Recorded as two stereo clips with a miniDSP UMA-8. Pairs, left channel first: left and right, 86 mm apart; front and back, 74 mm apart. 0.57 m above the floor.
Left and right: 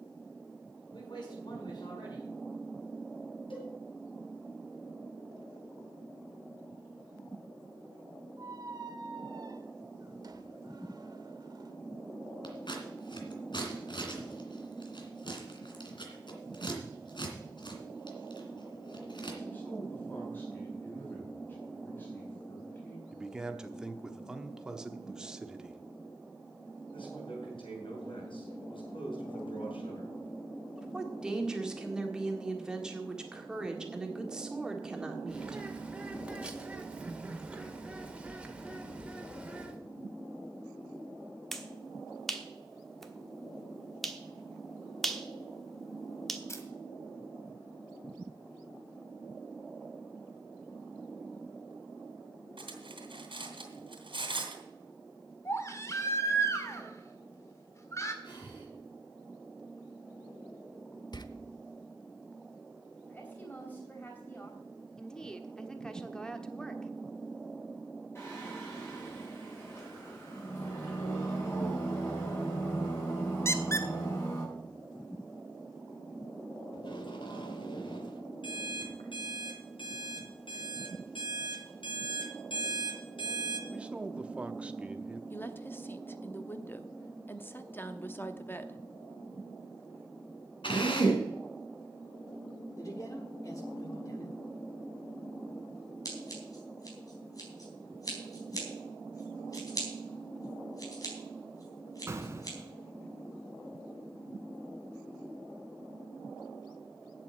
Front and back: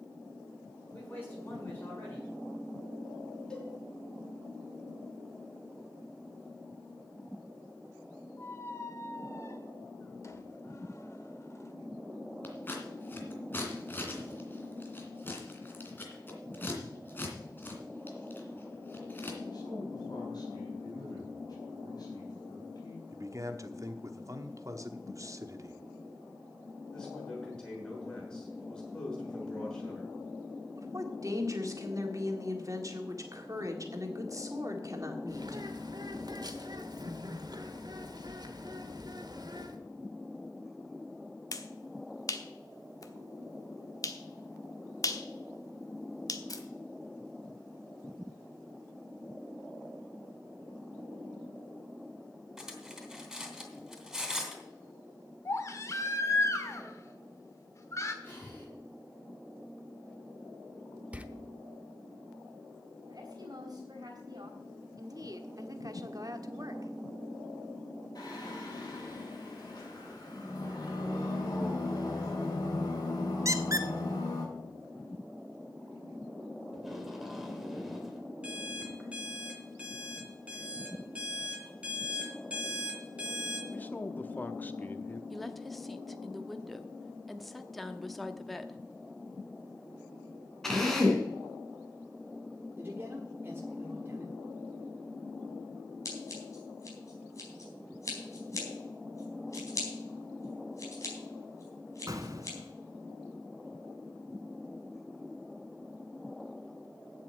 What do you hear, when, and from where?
0.9 s a man speaking: 60° left, 6.5 m
3.5 s a cowbell: 80° left, 7 m
8.4 s a squeak: 50° right, 1.0 m
12.4 s scissors: 65° left, 2.5 m
19.4 s a man speaking: 25° left, 4.5 m
23.1 s a man speaking: 170° right, 1.0 m
26.9 s a man speaking: 80° left, 7 m
30.8 s a woman speaking: 170° right, 1.8 m
35.3 s a bird: 165° right, 1.3 m
41.5 s a finger snap: 5° left, 1.1 m
46.5 s a camera shutter: 35° left, 1.4 m
52.6 s cutlery clinking: 95° right, 2.5 m
55.5 s a baby crying: 40° left, 1.5 m
58.2 s breathing: 60° left, 5 m
61.1 s a door slam: 110° left, 0.7 m
63.1 s a woman speaking: 160° left, 3.5 m
65.0 s a woman speaking: 170° left, 1.1 m
68.2 s singing: 30° left, 5.5 m
73.5 s a squeak: 145° left, 0.9 m
76.7 s tape being pulled: 90° left, 1.9 m
78.4 s an alarm clock: 105° left, 2.5 m
83.7 s a man speaking: 30° right, 0.7 m
85.3 s a woman speaking: 90° left, 0.8 m
90.6 s a drill: 85° left, 2.5 m
92.8 s a man speaking: 130° left, 1.2 m
96.0 s scissors: 45° left, 4 m
102.1 s an explosion: 145° right, 1.0 m